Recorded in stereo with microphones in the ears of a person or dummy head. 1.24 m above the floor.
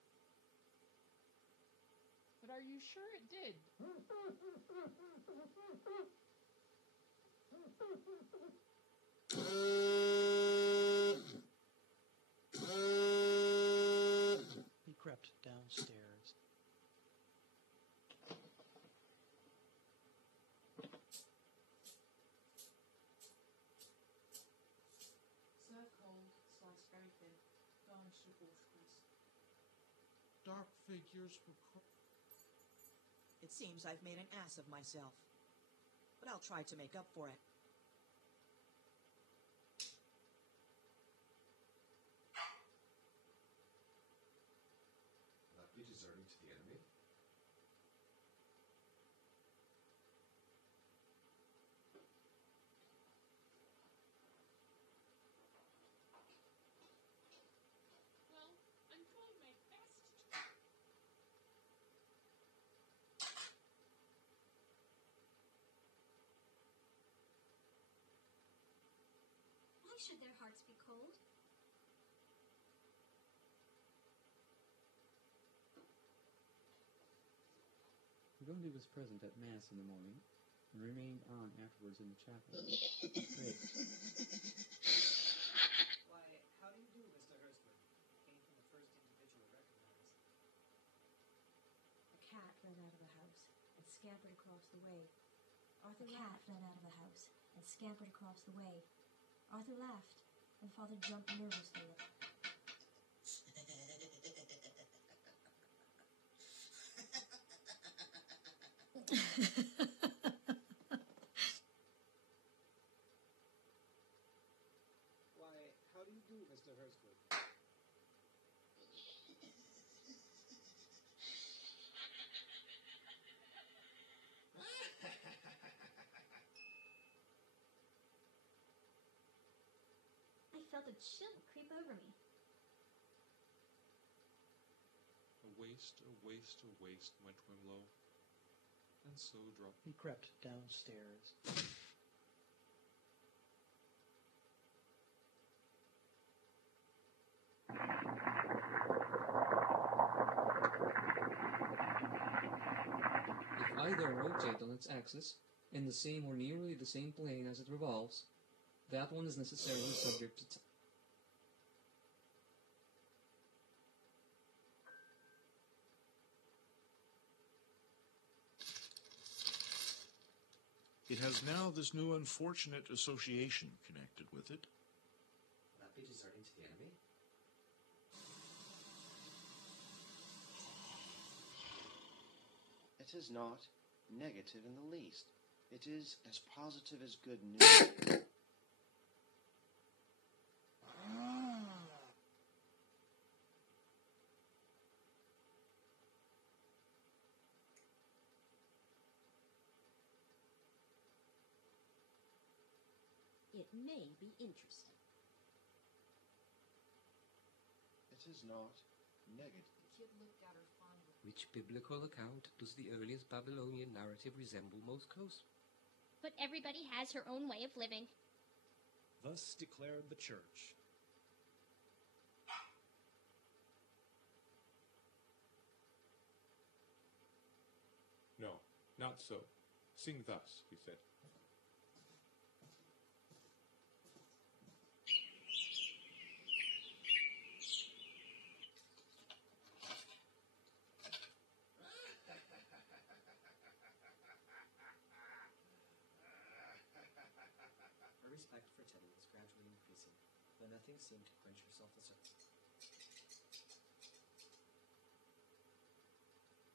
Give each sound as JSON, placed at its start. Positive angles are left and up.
{"t": 2.4, "sound": "a woman speaking", "side_deg": 15, "distance_m": 0.9}
{"t": 3.8, "sound": "a squeak", "side_deg": 60, "distance_m": 1.0}
{"t": 9.3, "sound": "a phone buzzing", "side_deg": 20, "distance_m": 0.5}
{"t": 14.9, "sound": "a man speaking", "side_deg": -65, "distance_m": 0.5}
{"t": 18.1, "sound": "a drawer", "side_deg": 15, "distance_m": 0.8}
{"t": 21.1, "sound": "a dropped coin", "side_deg": -40, "distance_m": 5.5}
{"t": 25.6, "sound": "a woman speaking", "side_deg": -45, "distance_m": 3.5}
{"t": 30.4, "sound": "a man speaking", "side_deg": 75, "distance_m": 0.9}
{"t": 31.9, "sound": "a bell", "side_deg": -40, "distance_m": 3.0}
{"t": 33.4, "sound": "a man speaking", "side_deg": -20, "distance_m": 0.6}
{"t": 39.8, "sound": "frying", "side_deg": -60, "distance_m": 4.0}
{"t": 42.3, "sound": "a dog barking", "side_deg": -30, "distance_m": 7.0}
{"t": 45.5, "sound": "a man speaking", "side_deg": -40, "distance_m": 9.5}
{"t": 51.9, "sound": "footsteps", "side_deg": -30, "distance_m": 5.5}
{"t": 58.3, "sound": "a woman speaking", "side_deg": -25, "distance_m": 2.5}
{"t": 60.3, "sound": "a clap", "side_deg": -45, "distance_m": 8.0}
{"t": 63.2, "sound": "a camera shutter", "side_deg": -20, "distance_m": 7.0}
{"t": 69.8, "sound": "a woman speaking", "side_deg": 80, "distance_m": 3.0}
{"t": 75.8, "sound": "footsteps", "side_deg": -40, "distance_m": 3.0}
{"t": 78.4, "sound": "a man speaking", "side_deg": -25, "distance_m": 0.7}
{"t": 82.5, "sound": "laughter", "side_deg": 10, "distance_m": 1.0}
{"t": 86.0, "sound": "a man speaking", "side_deg": -45, "distance_m": 4.0}
{"t": 92.1, "sound": "a woman speaking", "side_deg": 60, "distance_m": 2.0}
{"t": 96.0, "sound": "a woman speaking", "side_deg": -80, "distance_m": 2.5}
{"t": 101.0, "sound": "ticking", "side_deg": -45, "distance_m": 9.0}
{"t": 102.8, "sound": "laughter", "side_deg": -60, "distance_m": 4.5}
{"t": 109.0, "sound": "a giggle", "side_deg": -75, "distance_m": 0.7}
{"t": 115.3, "sound": "a man speaking", "side_deg": 25, "distance_m": 2.0}
{"t": 117.3, "sound": "a clap", "side_deg": -20, "distance_m": 1.9}
{"t": 118.8, "sound": "laughter", "side_deg": -35, "distance_m": 4.0}
{"t": 124.5, "sound": "laughter", "side_deg": 75, "distance_m": 2.5}
{"t": 126.5, "sound": "a clink", "side_deg": -40, "distance_m": 6.5}
{"t": 130.5, "sound": "a woman speaking", "side_deg": -70, "distance_m": 1.2}
{"t": 135.4, "sound": "a man speaking", "side_deg": -65, "distance_m": 1.2}
{"t": 139.8, "sound": "a man speaking", "side_deg": -10, "distance_m": 1.1}
{"t": 141.4, "sound": "a whoosh", "side_deg": 65, "distance_m": 0.9}
{"t": 147.7, "sound": "boiling", "side_deg": -20, "distance_m": 0.6}
{"t": 153.6, "sound": "a man speaking", "side_deg": -25, "distance_m": 1.0}
{"t": 159.6, "sound": "breathing", "side_deg": -55, "distance_m": 7.0}
{"t": 164.9, "sound": "a piano", "side_deg": 55, "distance_m": 2.0}
{"t": 168.6, "sound": "crumpling", "side_deg": -60, "distance_m": 1.6}
{"t": 171.1, "sound": "a man speaking", "side_deg": 75, "distance_m": 0.6}
{"t": 175.7, "sound": "a man speaking", "side_deg": -40, "distance_m": 6.5}
{"t": 178.1, "sound": "frying", "side_deg": -25, "distance_m": 7.0}
{"t": 180.5, "sound": "snoring", "side_deg": 60, "distance_m": 3.5}
{"t": 183.0, "sound": "a man speaking", "side_deg": 0, "distance_m": 1.5}
{"t": 187.6, "sound": "a drill", "side_deg": 50, "distance_m": 0.7}
{"t": 190.8, "sound": "a blender", "side_deg": -15, "distance_m": 0.7}
{"t": 197.8, "sound": "a finger snap", "side_deg": -25, "distance_m": 4.5}
{"t": 203.5, "sound": "a woman speaking", "side_deg": 65, "distance_m": 0.7}
{"t": 208.1, "sound": "a man speaking", "side_deg": 35, "distance_m": 1.7}
{"t": 209.8, "sound": "a woman speaking", "side_deg": 85, "distance_m": 2.5}
{"t": 211.2, "sound": "a man speaking", "side_deg": 65, "distance_m": 0.7}
{"t": 216.2, "sound": "a woman speaking", "side_deg": -5, "distance_m": 0.6}
{"t": 219.2, "sound": "a man speaking", "side_deg": -45, "distance_m": 0.9}
{"t": 222.5, "sound": "a dog barking", "side_deg": -30, "distance_m": 8.5}
{"t": 228.4, "sound": "a man speaking", "side_deg": 30, "distance_m": 0.7}
{"t": 231.2, "sound": "footsteps", "side_deg": -10, "distance_m": 2.5}
{"t": 235.1, "sound": "a bird", "side_deg": 70, "distance_m": 1.4}
{"t": 238.8, "sound": "keys jangling", "side_deg": 35, "distance_m": 1.7}
{"t": 241.8, "sound": "laughter", "side_deg": -30, "distance_m": 7.5}
{"t": 248.2, "sound": "a man speaking", "side_deg": 75, "distance_m": 2.0}
{"t": 252.2, "sound": "scissors", "side_deg": -55, "distance_m": 6.5}